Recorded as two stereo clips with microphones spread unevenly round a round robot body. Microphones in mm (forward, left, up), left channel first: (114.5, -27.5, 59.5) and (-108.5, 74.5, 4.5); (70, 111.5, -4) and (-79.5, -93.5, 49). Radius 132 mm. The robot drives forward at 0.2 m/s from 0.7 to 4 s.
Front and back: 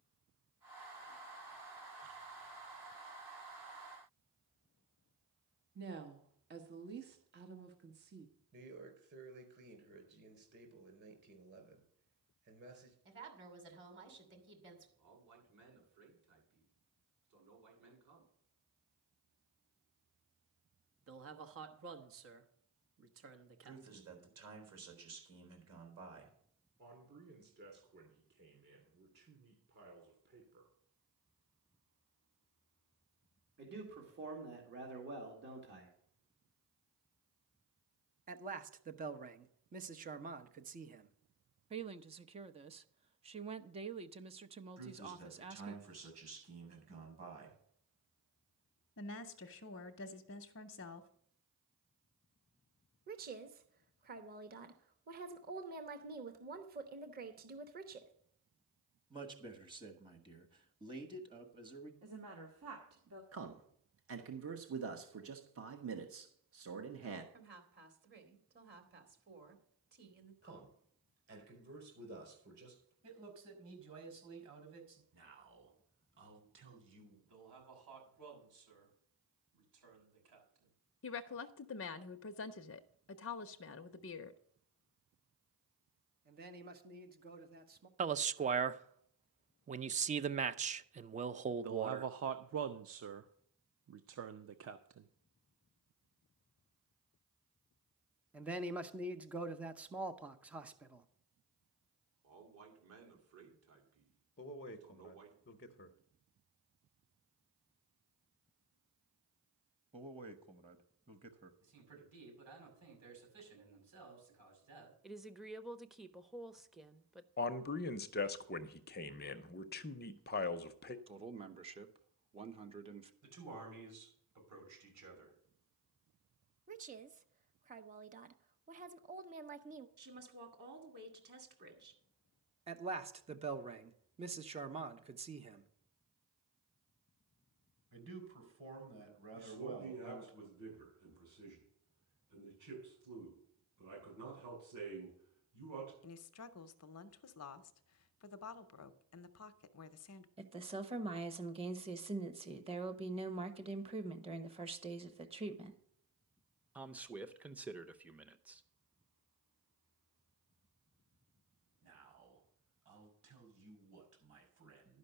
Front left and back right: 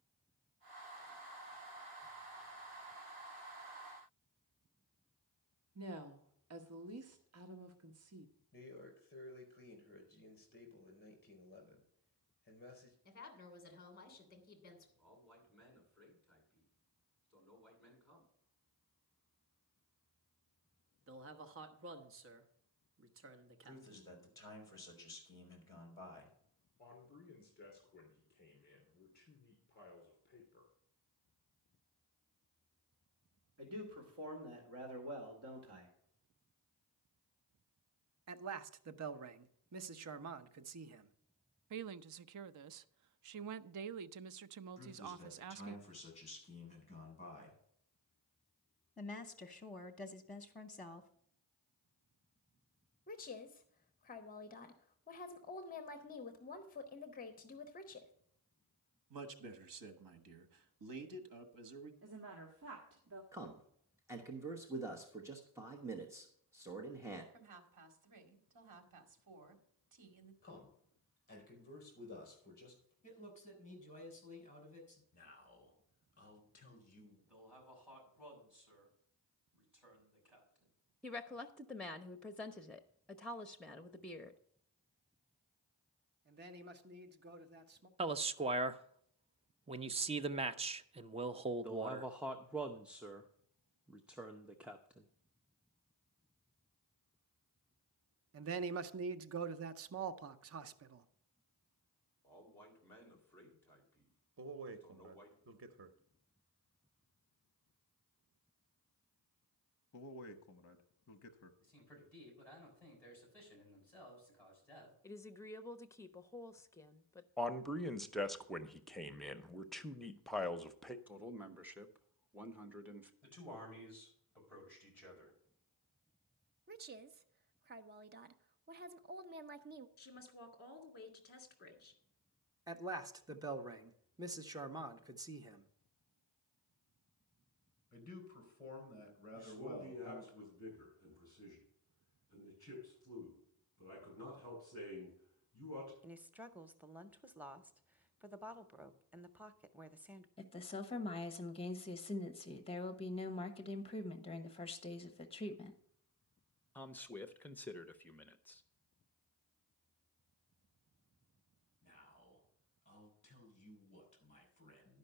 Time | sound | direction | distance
5.8 | a woman speaking | 165° right | 1.2 m
8.5 | a man speaking | 105° left | 4 m
13.1 | a woman speaking | 110° left | 2.5 m
15.0 | a man speaking | 145° left | 7 m
21.1 | a man speaking | 175° right | 1.1 m
23.6 | a man speaking | 130° left | 4 m
26.8 | a man speaking | 105° left | 3 m
33.6 | a man speaking | 165° right | 2 m
38.3 | a man speaking | 160° right | 0.8 m
41.7 | a woman speaking | 145° right | 0.6 m
44.8 | a man speaking | 120° left | 6 m
49.0 | a woman speaking | 10° right | 0.8 m
53.1 | a woman speaking | 105° left | 0.9 m
59.1 | a man speaking | 140° right | 1.6 m
62.0 | a woman speaking | 175° right | 1.8 m
63.3 | a man speaking | 150° left | 1.2 m
67.3 | a woman speaking | 150° right | 2 m
70.4 | a man speaking | 110° left | 5 m
73.0 | a man speaking | 120° left | 5 m
75.1 | a man speaking | 115° left | 3.5 m
77.3 | a man speaking | 150° left | 5.5 m
81.0 | a woman speaking | 10° right | 0.5 m
86.2 | a man speaking | straight behind | 1.3 m
88.0 | a man speaking | 160° left | 0.6 m
91.6 | a man speaking | 140° left | 0.6 m
98.3 | a man speaking | 140° right | 0.6 m
102.2 | a man speaking | 135° left | 2.5 m
104.4 | a man speaking | 85° right | 0.7 m
109.9 | a man speaking | 90° left | 0.9 m
111.6 | a man speaking | 140° left | 6.5 m
115.0 | a woman speaking | 95° left | 0.7 m
117.4 | a man speaking | 5° right | 0.7 m
121.1 | a man speaking | 135° left | 1.0 m
123.2 | a man speaking | 135° left | 6 m
126.7 | a woman speaking | straight behind | 0.7 m
130.0 | a woman speaking | 105° left | 2.5 m
132.7 | a man speaking | 150° left | 0.9 m
137.9 | a man speaking | 115° left | 3.5 m
139.3 | a man speaking | 130° left | 7 m
146.0 | a woman speaking | 30° right | 0.7 m
150.4 | a woman speaking | 105° left | 1.1 m
156.8 | a man speaking | 105° left | 0.7 m
161.8 | a man speaking | 120° left | 5 m